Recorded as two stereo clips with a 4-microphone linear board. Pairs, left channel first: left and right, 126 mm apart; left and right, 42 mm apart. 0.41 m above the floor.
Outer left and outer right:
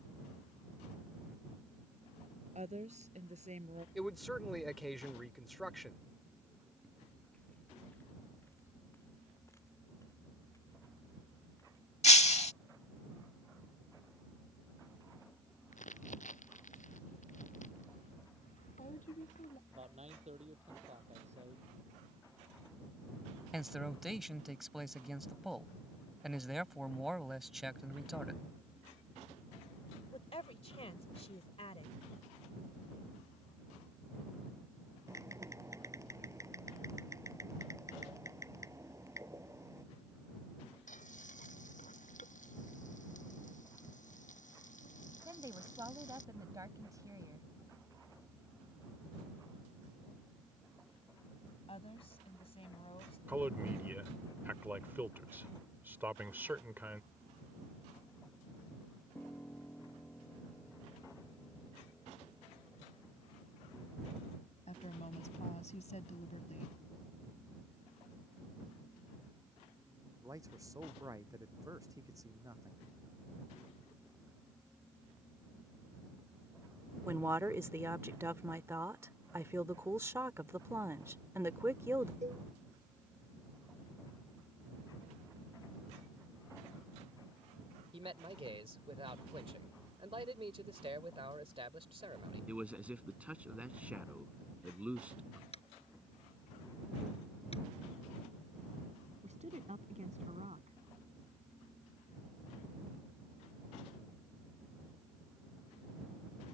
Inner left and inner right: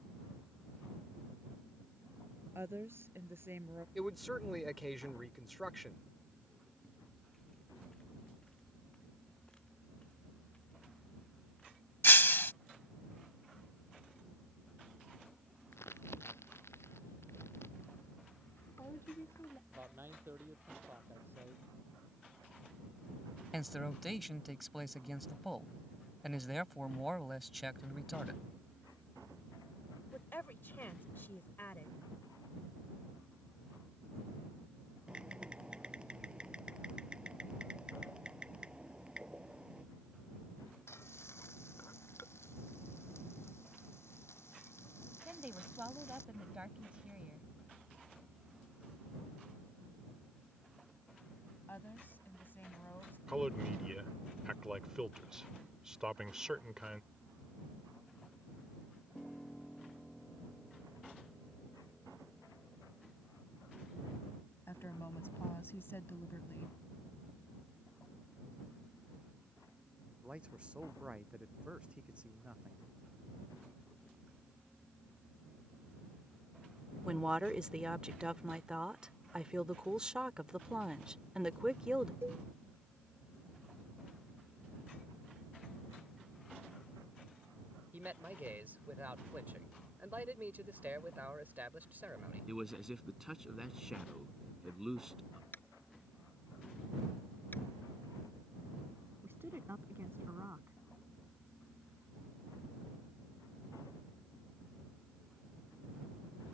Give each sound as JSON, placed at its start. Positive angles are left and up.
{"t": 2.5, "sound": "a woman speaking", "side_deg": -65}
{"t": 4.0, "sound": "a man speaking", "side_deg": 0}
{"t": 6.8, "sound": "footsteps", "side_deg": 5}
{"t": 12.0, "sound": "breaking glass", "side_deg": 60}
{"t": 15.7, "sound": "crumpling", "side_deg": 80}
{"t": 19.7, "sound": "a man speaking", "side_deg": -60}
{"t": 23.5, "sound": "a man speaking", "side_deg": -5}
{"t": 30.1, "sound": "a woman speaking", "side_deg": 50}
{"t": 35.1, "sound": "typing on a keyboard", "side_deg": -25}
{"t": 40.9, "sound": "frying", "side_deg": 85}
{"t": 45.2, "sound": "a woman speaking", "side_deg": -30}
{"t": 51.7, "sound": "a woman speaking", "side_deg": 50}
{"t": 53.3, "sound": "a man speaking", "side_deg": -15}
{"t": 59.1, "sound": "a piano", "side_deg": 10}
{"t": 64.7, "sound": "a woman speaking", "side_deg": 65}
{"t": 70.2, "sound": "a man speaking", "side_deg": -25}
{"t": 77.0, "sound": "a woman speaking", "side_deg": -20}
{"t": 82.2, "sound": "a cowbell", "side_deg": -70}
{"t": 87.9, "sound": "a man speaking", "side_deg": -45}
{"t": 92.5, "sound": "a man speaking", "side_deg": -10}
{"t": 95.5, "sound": "tapping", "side_deg": 55}
{"t": 99.2, "sound": "a woman speaking", "side_deg": -65}